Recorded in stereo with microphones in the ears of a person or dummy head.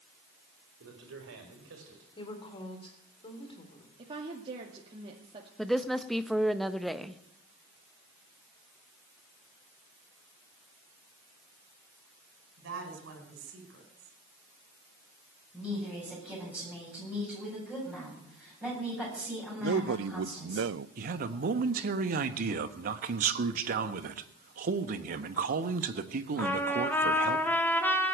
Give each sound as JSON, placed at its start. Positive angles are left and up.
{"t": 0.8, "sound": "a man speaking", "side_deg": -70, "distance_m": 4.5}
{"t": 2.2, "sound": "a woman speaking", "side_deg": 30, "distance_m": 3.0}
{"t": 4.0, "sound": "a woman speaking", "side_deg": -30, "distance_m": 2.0}
{"t": 5.6, "sound": "a woman speaking", "side_deg": 0, "distance_m": 0.9}
{"t": 12.6, "sound": "a woman speaking", "side_deg": -65, "distance_m": 5.5}
{"t": 15.5, "sound": "a woman speaking", "side_deg": -5, "distance_m": 8.0}
{"t": 19.6, "sound": "a man speaking", "side_deg": -65, "distance_m": 0.7}
{"t": 21.0, "sound": "a man speaking", "side_deg": -45, "distance_m": 1.3}
{"t": 26.4, "sound": "a trumpet", "side_deg": 10, "distance_m": 1.8}